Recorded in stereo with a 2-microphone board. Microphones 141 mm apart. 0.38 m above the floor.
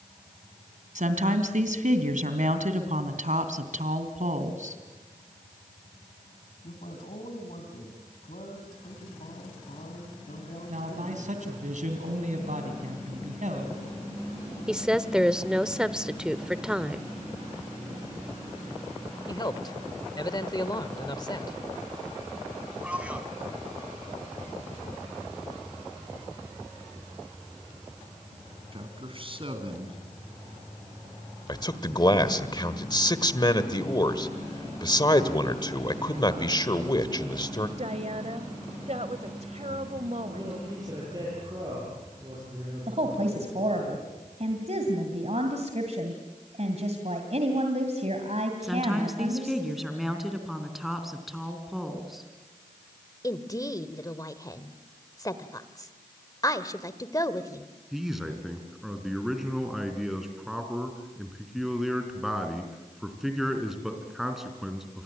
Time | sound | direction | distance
0.9 | a woman speaking | 70° right (ahead or behind) | 2.5 m
6.6 | a man speaking | 70° left (ahead or behind) | 3.5 m
10.7 | a man speaking | 70° right (ahead or behind) | 3 m
14.7 | a woman speaking | 5° right (ahead or behind) | 0.8 m
19.3 | a man speaking | 30° left (ahead or behind) | 1.2 m
22.8 | a man speaking | 10° right (ahead or behind) | 3 m
28.7 | a man speaking | 45° right (ahead or behind) | 2.5 m
31.5 | a man speaking | 35° left (ahead or behind) | 1.5 m
37.8 | a woman speaking | 55° right (ahead or behind) | 1.9 m
40.2 | a man speaking | 30° right (ahead or behind) | 9 m
42.9 | a woman speaking | 55° right (ahead or behind) | 2.5 m
48.6 | a woman speaking | centre (ahead or behind) | 3 m
53.2 | a woman speaking | 25° left (ahead or behind) | 1.3 m
57.9 | a man speaking | centre (ahead or behind) | 3.5 m